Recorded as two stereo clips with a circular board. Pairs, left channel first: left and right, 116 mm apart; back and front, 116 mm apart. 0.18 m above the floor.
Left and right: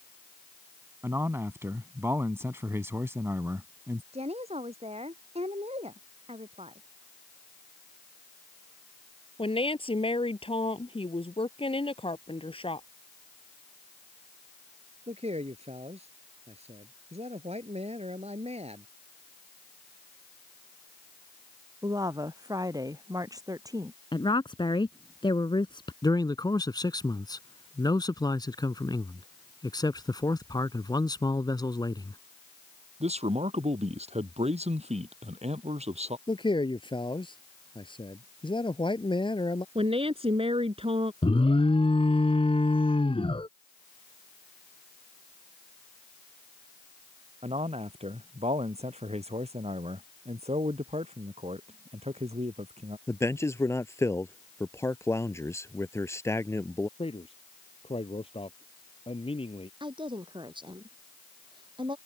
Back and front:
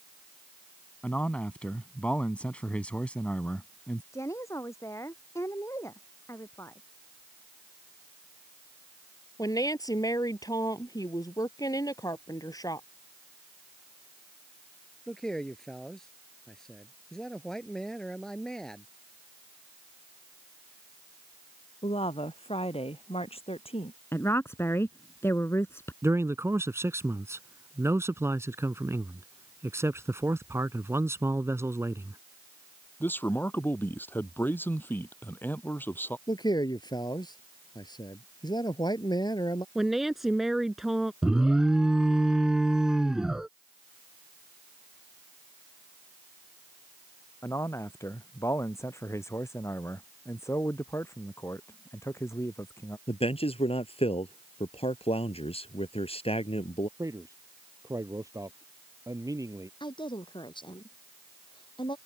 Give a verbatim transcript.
Anon after, Balin sent for his horse and armor, and Jenny is always there, and Amelia, I replied. When Nancy married Tom, he was working in a carpenter shop. Look here, you fellows, I said. Is that a white man, or am I mad? Bulava, Friday, March thirteenth. At Roxbury, there were Ruth's... During the course of six months, no supplies had come from England, except the fourth part of one small vessel's lading. This remarkable beast had brazen feet and antlers of... So Look here, you fellows, I said. Is that a white man, or am I... When Nancy married Tom... Anon after, Balin sent for his horse and armor, and so would depart from the court, and took his leave of King... The benches were not filled for park loungers with their stagnant bull... Traitors, cried Rostov, unmeaningly. I did encourage them. And they...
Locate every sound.
1.0 s a man speaking: 115° right
4.1 s a woman speaking: 115° right
9.4 s a woman speaking: 125° left
15.1 s a man speaking: 95° right
21.8 s a woman speaking: 150° right
24.1 s a woman speaking: 120° left
26.0 s a man speaking: 55° left
33.0 s a man speaking: 110° right
36.3 s a man speaking: 130° left
39.8 s a woman speaking: 90° right
41.2 s an alarm: 85° left
47.4 s a man speaking: 115° right
53.1 s a man speaking: 155° left
57.0 s a man speaking: 60° left
59.8 s a woman speaking: 135° right